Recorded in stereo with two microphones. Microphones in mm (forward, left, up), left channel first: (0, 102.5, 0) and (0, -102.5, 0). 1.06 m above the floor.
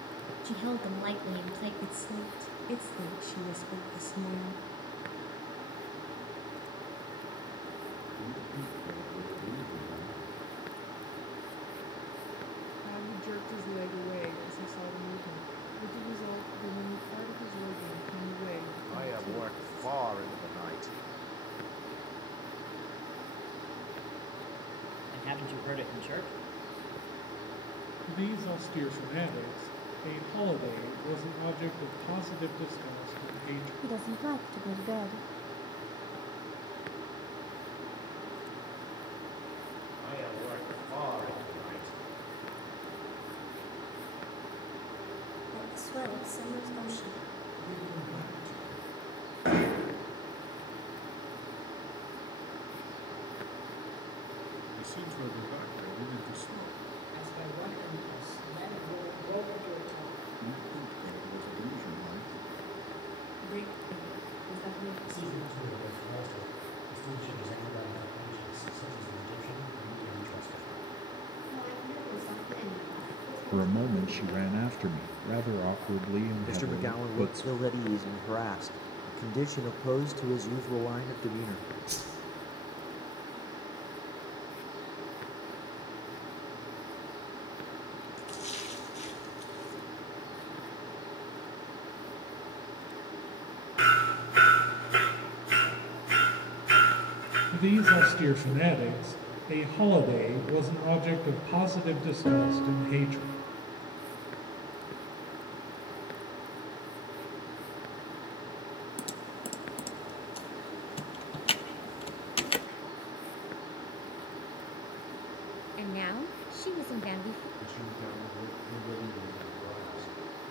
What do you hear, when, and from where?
0.4 s a woman speaking: 70° right (ahead or behind), 1.5 m
1.8 s a woman speaking: 40° left (ahead or behind), 0.9 m
8.2 s a man speaking: 20° right (ahead or behind), 2.5 m
12.8 s a woman speaking: 45° left (ahead or behind), 0.7 m
18.9 s a man speaking: 15° right (ahead or behind), 0.6 m
25.1 s a man speaking: 40° right (ahead or behind), 1.5 m
28.1 s a man speaking: 70° left (ahead or behind), 1.4 m
33.8 s a woman speaking: 20° right (ahead or behind), 0.6 m
40.0 s a man speaking: 5° right (ahead or behind), 6 m
45.5 s a woman speaking: 15° left (ahead or behind), 3 m
47.6 s a man speaking: 25° right (ahead or behind), 6 m
49.5 s hammering: 75° right (ahead or behind), 2.5 m
54.8 s a man speaking: 85° right, 1.4 m
57.1 s a man speaking: 60° right (ahead or behind), 4 m
60.4 s a man speaking: 75° right (ahead or behind), 1.6 m
63.4 s a woman speaking: 10° left (ahead or behind), 3.5 m
65.0 s a man speaking: 60° left (ahead or behind), 4.5 m
71.5 s a woman speaking: 40° right (ahead or behind), 6.5 m
73.5 s a man speaking: 50° right (ahead or behind), 0.6 m
76.5 s a man speaking: 15° left (ahead or behind), 0.9 m
81.9 s a whoosh: 50° right (ahead or behind), 2.5 m
88.2 s a splash: 35° left (ahead or behind), 1.4 m
93.8 s hammering: 75° right (ahead or behind), 1.2 m
97.5 s a man speaking: 55° right (ahead or behind), 1.7 m
102.2 s a piano: 20° right (ahead or behind), 4.5 m
109.0 s typing on a keyboard: 25° left (ahead or behind), 0.6 m
115.8 s a woman speaking: 45° left (ahead or behind), 0.6 m
117.6 s a man speaking: 25° left (ahead or behind), 4.5 m